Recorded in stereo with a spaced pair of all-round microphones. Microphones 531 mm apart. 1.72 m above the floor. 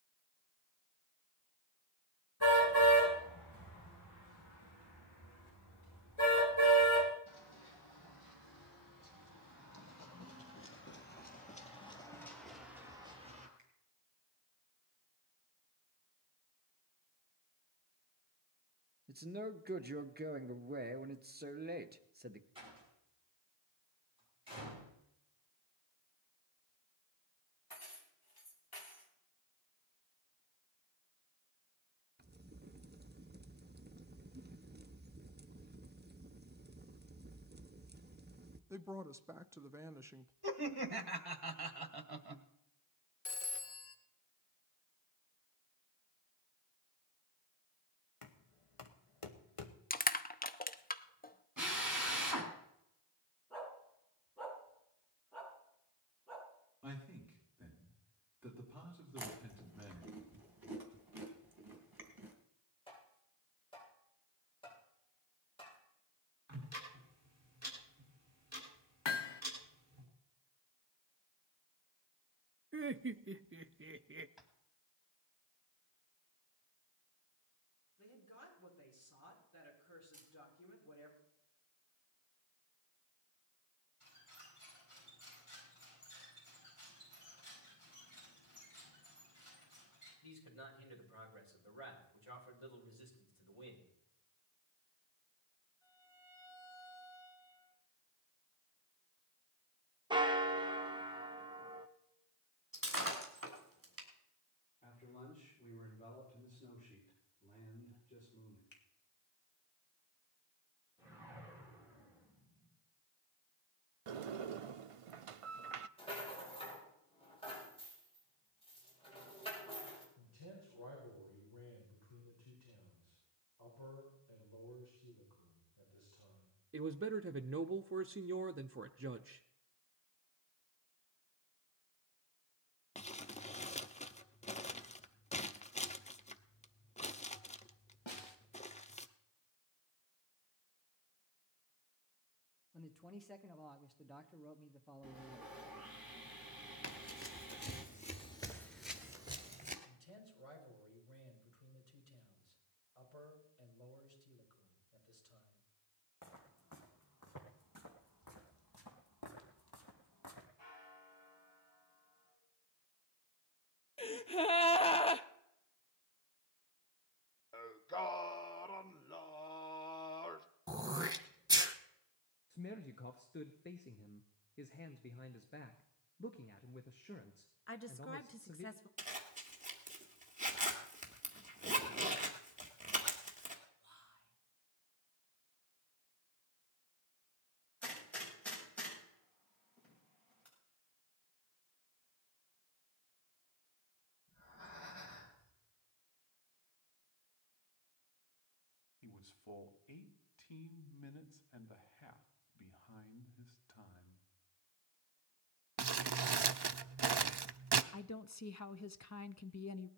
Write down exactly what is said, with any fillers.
It's no good your going away when it's so late, said the... They brought us back to the vanishing point. I think, then, that the part of the repentant man... They had got what they sought, that accursed document, whatever... These could not hinder the progress of the raft, which offered little resistance to the wind. After lunch, we were enveloped in the snow sheet, land just looming. Intense rivalry ran between the two towns, Upper and Lower Helicum, at this time. It was better to have a noble for a signor than for a judge. On the twenty-second of August, the doctor wrote me the following letter. Intense rivalry ran between the two towns, Upper and Lower Helicum, at this time. Smerdyakov stood facing him, his hands behind his back, looking at him with assurance. I described his successful... He was full eighteen minutes and a half behind his time. I don't see how his kind can be any...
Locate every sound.
2.4 s a car horn: 45° left (ahead or behind), 8 m; by 7.1 s 65° left (ahead or behind), 13.5 m
7.3 s running footsteps: 45° left (ahead or behind), 5 m; by 13.5 s 15° right (ahead or behind), 2.5 m
13.6 s a finger snap: 40° right (ahead or behind), 4.5 m
19.1 s a man speaking: 20° right (ahead or behind), 1.0 m
22.6 s a door slam: 10° right (ahead or behind), 8.5 m
27.7 s keys jangling: 45° left (ahead or behind), 3 m
32.2 s a crack: 20° right (ahead or behind), 0.6 m
38.7 s a woman speaking: 5° right (ahead or behind), 0.8 m
40.4 s laughter: 45° right (ahead or behind), 1.6 m
43.2 s a phone ringing: 25° left (ahead or behind), 1.3 m
48.2 s knocking: 75° left (ahead or behind), 1.4 m
49.9 s crushing: 15° left (ahead or behind), 0.7 m
51.6 s a drill: 35° right (ahead or behind), 5 m
53.5 s a dog barking: centre (ahead or behind), 9 m
56.8 s a man speaking: 5° right (ahead or behind), 4 m
59.2 s chewing: 45° right (ahead or behind), 2.5 m
62.9 s tapping: 10° left (ahead or behind), 8 m
66.5 s ticking: 30° right (ahead or behind), 5.5 m
69.0 s hammering: 55° left (ahead or behind), 0.9 m
72.7 s laughter: 25° right (ahead or behind), 0.6 m
74.4 s tapping: centre (ahead or behind), 2.5 m
78.0 s a woman speaking: 35° left (ahead or behind), 6.5 m
80.1 s a camera shutter: 15° right (ahead or behind), 3.5 m
84.0 s a squeak: 65° left (ahead or behind), 9 m
90.2 s a man speaking: 70° left (ahead or behind), 6 m
95.8 s a violin: 5° left (ahead or behind), 9.5 m
100.1 s a bell: 10° right (ahead or behind), 1.0 m
102.7 s breaking glass: 25° right (ahead or behind), 3.5 m
104.8 s a man speaking: 15° left (ahead or behind), 7 m
108.7 s a finger snap: 60° left (ahead or behind), 2.5 m
111.0 s a whoosh: 5° right (ahead or behind), 7 m
114.1 s a sliding door: 75° right (ahead or behind), 0.6 m
116.0 s a rattle: 10° left (ahead or behind), 7 m
120.2 s a man speaking: 45° left (ahead or behind), 5.5 m
126.7 s a man speaking: 25° right (ahead or behind), 0.5 m
132.9 s crumpling: 15° left (ahead or behind), 0.7 m
138.1 s a snare drum: 60° left (ahead or behind), 2.5 m
142.7 s a man speaking: centre (ahead or behind), 1.1 m
145.0 s sawing: 40° right (ahead or behind), 2.5 m
146.8 s running footsteps: 30° left (ahead or behind), 2.0 m; by 149.8 s 15° right (ahead or behind), 1.7 m
149.8 s a man speaking: 80° left, 5 m
156.2 s footsteps: 30° left (ahead or behind), 4 m; by 160.5 s 45° left (ahead or behind), 2.5 m
160.6 s a bell: 50° left (ahead or behind), 9 m
164.0 s a gasp: 10° left (ahead or behind), 0.6 m
167.5 s singing: 10° left (ahead or behind), 1.0 m
170.7 s throat clearing: 5° right (ahead or behind), 1.2 m
172.5 s a man speaking: 20° left (ahead or behind), 0.9 m
177.7 s a woman speaking: 25° left (ahead or behind), 1.1 m
179.0 s a zipper: 15° right (ahead or behind), 2 m
183.8 s whispering: 30° right (ahead or behind), 3 m
187.8 s a gunshot: centre (ahead or behind), 8.5 m
194.3 s breathing: 65° left (ahead or behind), 6 m
199.0 s a man speaking: 55° left (ahead or behind), 1.7 m
205.8 s crumpling: 50° right (ahead or behind), 0.6 m
207.9 s a woman speaking: 30° left (ahead or behind), 0.6 m